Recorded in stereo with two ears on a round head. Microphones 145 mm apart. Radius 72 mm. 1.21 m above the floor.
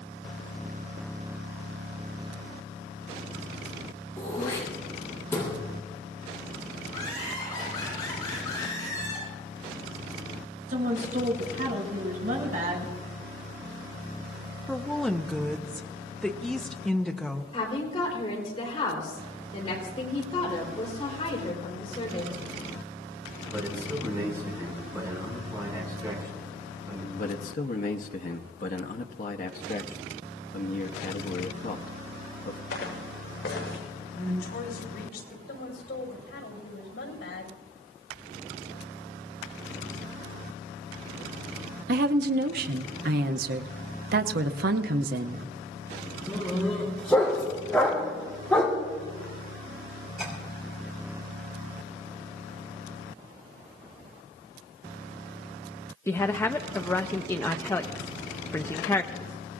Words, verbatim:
Someone stole the cattle dealer's money bag. For woolen goods, the East Indigo. Having got her into the house, the next thing he thought of was to hide her from the servant. But it still remains to him but an unapplied abstraction. But it still remains to him but an unapplied abstraction, a mere category of thought. Of when the tourist reached the... Someone stole the cattle dealer's money bag. I haven't a notion, I answered. That's where the fun comes in. She had a habit of writing in italics, printing characters.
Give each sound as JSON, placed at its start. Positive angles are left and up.
{"t": 4.2, "sound": "throat clearing", "side_deg": 15, "distance_m": 8.5}
{"t": 6.9, "sound": "laughter", "side_deg": 25, "distance_m": 7.0}
{"t": 10.7, "sound": "a woman speaking", "side_deg": -55, "distance_m": 6.5}
{"t": 14.7, "sound": "a woman speaking", "side_deg": 5, "distance_m": 0.7}
{"t": 17.5, "sound": "a woman speaking", "side_deg": 35, "distance_m": 3.5}
{"t": 23.5, "sound": "a man speaking", "side_deg": -20, "distance_m": 5.5}
{"t": 27.1, "sound": "a man speaking", "side_deg": 55, "distance_m": 0.8}
{"t": 32.7, "sound": "footsteps", "side_deg": 60, "distance_m": 7.5}
{"t": 34.1, "sound": "a woman speaking", "side_deg": 60, "distance_m": 4.0}
{"t": 35.5, "sound": "a woman speaking", "side_deg": 70, "distance_m": 5.5}
{"t": 41.9, "sound": "a woman speaking", "side_deg": -60, "distance_m": 0.6}
{"t": 46.3, "sound": "a dog barking", "side_deg": 5, "distance_m": 4.5}
{"t": 50.2, "sound": "tapping", "side_deg": -5, "distance_m": 6.0}
{"t": 56.1, "sound": "a woman speaking", "side_deg": 15, "distance_m": 0.6}